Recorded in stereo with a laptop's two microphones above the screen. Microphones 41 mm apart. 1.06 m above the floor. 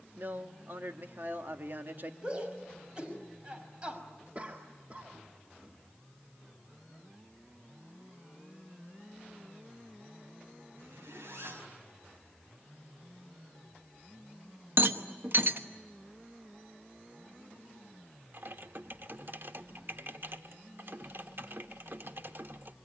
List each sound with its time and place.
0.2 s a man speaking: 55° right (ahead or behind), 1.8 m
2.2 s a shout: 25° right (ahead or behind), 5.5 m
4.3 s a cough: 35° right (ahead or behind), 2 m
10.8 s a zipper: 80° right, 5.5 m
14.8 s a rattle: 60° right (ahead or behind), 1.1 m
18.3 s typing on a keyboard: 60° right (ahead or behind), 1.2 m